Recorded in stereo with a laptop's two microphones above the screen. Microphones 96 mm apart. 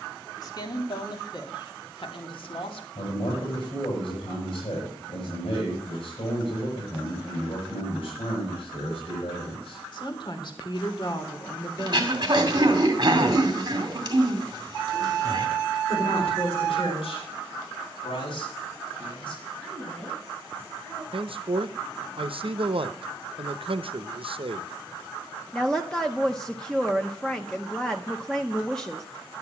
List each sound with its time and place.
0.4 s a woman speaking: 40° left (ahead or behind), 2.5 m; by 2.9 s 65° left (ahead or behind), 3 m
3.0 s a man speaking: 60° left (ahead or behind), 6.5 m
9.9 s a woman speaking: 50° left (ahead or behind), 3 m
11.8 s throat clearing: 45° right (ahead or behind), 2.5 m
15.9 s a woman speaking: 60° left (ahead or behind), 9 m
18.0 s a man speaking: 55° left (ahead or behind), 6 m
19.6 s a woman speaking: 10° left (ahead or behind), 8.5 m
21.1 s a man speaking: 65° right (ahead or behind), 0.7 m
25.5 s a woman speaking: 5° left (ahead or behind), 0.6 m